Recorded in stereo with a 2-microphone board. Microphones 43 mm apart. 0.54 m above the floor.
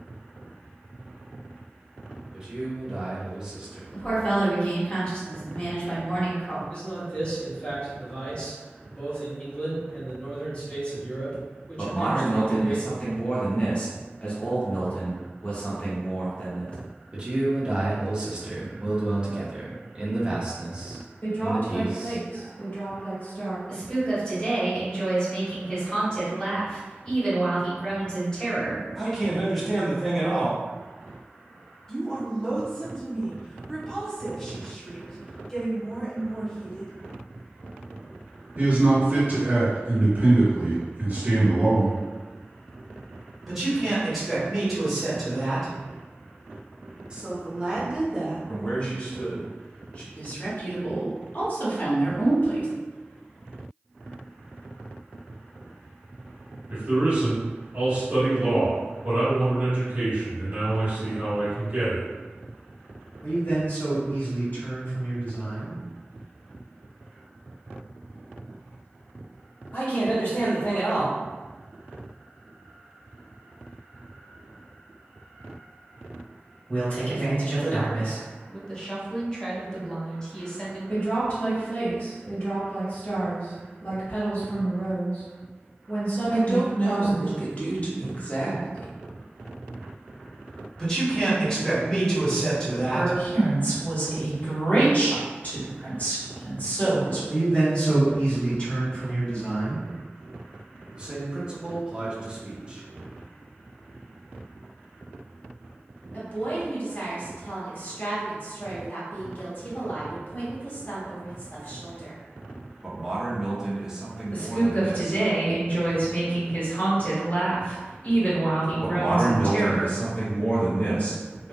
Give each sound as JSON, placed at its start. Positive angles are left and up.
{"t": 2.3, "sound": "a man speaking", "side_deg": -25, "distance_m": 1.0}
{"t": 3.9, "sound": "a woman speaking", "side_deg": 35, "distance_m": 1.3}
{"t": 6.7, "sound": "a man speaking", "side_deg": 30, "distance_m": 1.0}
{"t": 11.8, "sound": "a man speaking", "side_deg": 30, "distance_m": 0.9}
{"t": 17.1, "sound": "a man speaking", "side_deg": -25, "distance_m": 0.7}
{"t": 21.2, "sound": "a woman speaking", "side_deg": 60, "distance_m": 1.7}
{"t": 23.7, "sound": "a woman speaking", "side_deg": 25, "distance_m": 1.4}
{"t": 28.9, "sound": "a man speaking", "side_deg": 5, "distance_m": 1.0}
{"t": 31.9, "sound": "a woman speaking", "side_deg": 15, "distance_m": 1.2}
{"t": 38.6, "sound": "a man speaking", "side_deg": -50, "distance_m": 1.6}
{"t": 43.5, "sound": "a man speaking", "side_deg": 0, "distance_m": 1.2}
{"t": 47.1, "sound": "a woman speaking", "side_deg": -25, "distance_m": 1.0}
{"t": 48.5, "sound": "a man speaking", "side_deg": 35, "distance_m": 0.8}
{"t": 50.2, "sound": "a woman speaking", "side_deg": 55, "distance_m": 1.0}
{"t": 56.7, "sound": "a man speaking", "side_deg": -45, "distance_m": 1.5}
{"t": 63.2, "sound": "a man speaking", "side_deg": 60, "distance_m": 1.8}
{"t": 69.7, "sound": "a man speaking", "side_deg": 50, "distance_m": 1.1}
{"t": 76.7, "sound": "a man speaking", "side_deg": 55, "distance_m": 1.8}
{"t": 78.5, "sound": "a woman speaking", "side_deg": 20, "distance_m": 0.8}
{"t": 80.9, "sound": "a woman speaking", "side_deg": 50, "distance_m": 1.2}
{"t": 86.3, "sound": "a woman speaking", "side_deg": 40, "distance_m": 0.8}
{"t": 90.8, "sound": "a man speaking", "side_deg": 20, "distance_m": 1.1}
{"t": 92.9, "sound": "a woman speaking", "side_deg": 50, "distance_m": 1.8}
{"t": 97.3, "sound": "a man speaking", "side_deg": 30, "distance_m": 1.6}
{"t": 100.9, "sound": "a man speaking", "side_deg": -20, "distance_m": 0.6}
{"t": 106.1, "sound": "a woman speaking", "side_deg": 55, "distance_m": 1.1}
{"t": 112.8, "sound": "a man speaking", "side_deg": -10, "distance_m": 0.6}
{"t": 114.3, "sound": "a woman speaking", "side_deg": 45, "distance_m": 1.8}
{"t": 118.8, "sound": "a man speaking", "side_deg": 45, "distance_m": 1.9}